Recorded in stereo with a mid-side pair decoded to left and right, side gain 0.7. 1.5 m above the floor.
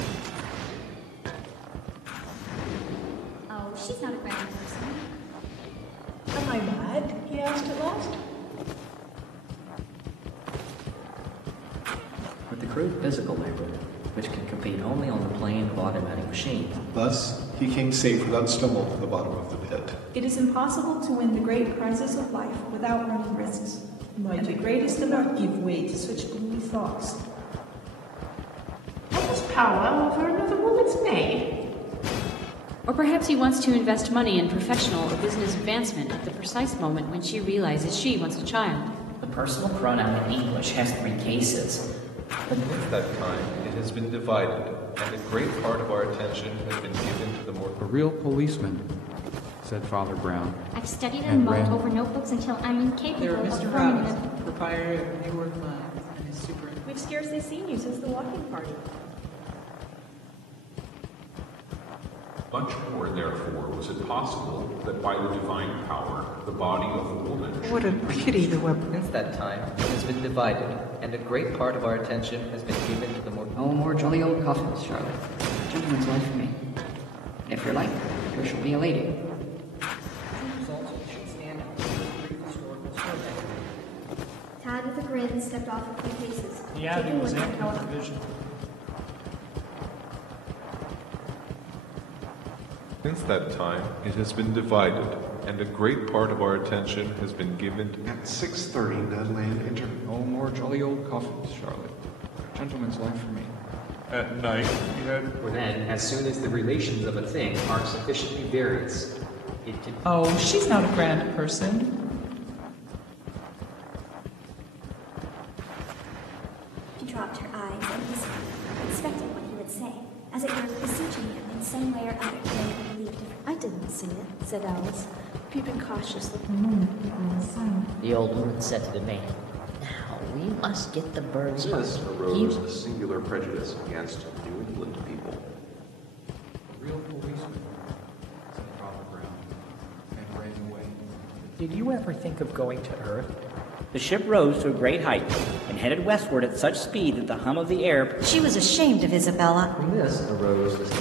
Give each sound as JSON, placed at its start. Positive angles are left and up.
{"t": 3.5, "sound": "a woman speaking", "azimuth_deg": -65, "distance_m": 1.5}
{"t": 6.3, "sound": "a woman speaking", "azimuth_deg": -25, "distance_m": 1.3}
{"t": 12.5, "sound": "a man speaking", "azimuth_deg": -45, "distance_m": 0.9}
{"t": 16.9, "sound": "a man speaking", "azimuth_deg": -45, "distance_m": 0.9}
{"t": 20.1, "sound": "a woman speaking", "azimuth_deg": -60, "distance_m": 1.1}
{"t": 24.2, "sound": "a woman speaking", "azimuth_deg": -25, "distance_m": 1.4}
{"t": 29.1, "sound": "a woman speaking", "azimuth_deg": -15, "distance_m": 1.4}
{"t": 32.9, "sound": "a woman speaking", "azimuth_deg": 10, "distance_m": 0.7}
{"t": 39.2, "sound": "a man speaking", "azimuth_deg": -65, "distance_m": 1.4}
{"t": 42.7, "sound": "a man speaking", "azimuth_deg": -10, "distance_m": 1.1}
{"t": 47.8, "sound": "a man speaking", "azimuth_deg": 25, "distance_m": 0.5}
{"t": 50.8, "sound": "a woman speaking", "azimuth_deg": 45, "distance_m": 0.6}
{"t": 53.2, "sound": "a woman speaking", "azimuth_deg": -50, "distance_m": 1.0}
{"t": 56.9, "sound": "a woman speaking", "azimuth_deg": -15, "distance_m": 1.0}
{"t": 62.5, "sound": "a man speaking", "azimuth_deg": -40, "distance_m": 1.3}
{"t": 67.6, "sound": "a woman speaking", "azimuth_deg": 20, "distance_m": 0.6}
{"t": 68.9, "sound": "a man speaking", "azimuth_deg": -5, "distance_m": 1.0}
{"t": 73.5, "sound": "a man speaking", "azimuth_deg": -25, "distance_m": 1.0}
{"t": 80.4, "sound": "a man speaking", "azimuth_deg": -50, "distance_m": 1.3}
{"t": 84.6, "sound": "a woman speaking", "azimuth_deg": -40, "distance_m": 1.0}
{"t": 86.7, "sound": "a man speaking", "azimuth_deg": 0, "distance_m": 1.1}
{"t": 93.0, "sound": "a man speaking", "azimuth_deg": -55, "distance_m": 0.6}
{"t": 98.1, "sound": "a man speaking", "azimuth_deg": -50, "distance_m": 1.1}
{"t": 100.0, "sound": "a man speaking", "azimuth_deg": -40, "distance_m": 0.8}
{"t": 104.1, "sound": "a man speaking", "azimuth_deg": 5, "distance_m": 0.9}
{"t": 105.4, "sound": "a man speaking", "azimuth_deg": -20, "distance_m": 0.9}
{"t": 110.0, "sound": "a woman speaking", "azimuth_deg": 15, "distance_m": 0.8}
{"t": 117.0, "sound": "a woman speaking", "azimuth_deg": -35, "distance_m": 1.0}
{"t": 123.5, "sound": "a woman speaking", "azimuth_deg": 10, "distance_m": 0.7}
{"t": 126.5, "sound": "a woman speaking", "azimuth_deg": -15, "distance_m": 1.6}
{"t": 128.0, "sound": "a man speaking", "azimuth_deg": -45, "distance_m": 0.6}
{"t": 131.5, "sound": "a man speaking", "azimuth_deg": -25, "distance_m": 1.0}
{"t": 136.7, "sound": "a man speaking", "azimuth_deg": -60, "distance_m": 1.2}
{"t": 141.6, "sound": "a man speaking", "azimuth_deg": -20, "distance_m": 0.5}
{"t": 143.9, "sound": "a man speaking", "azimuth_deg": -15, "distance_m": 0.5}
{"t": 148.2, "sound": "a woman speaking", "azimuth_deg": -55, "distance_m": 0.5}
{"t": 149.8, "sound": "a man speaking", "azimuth_deg": -65, "distance_m": 0.6}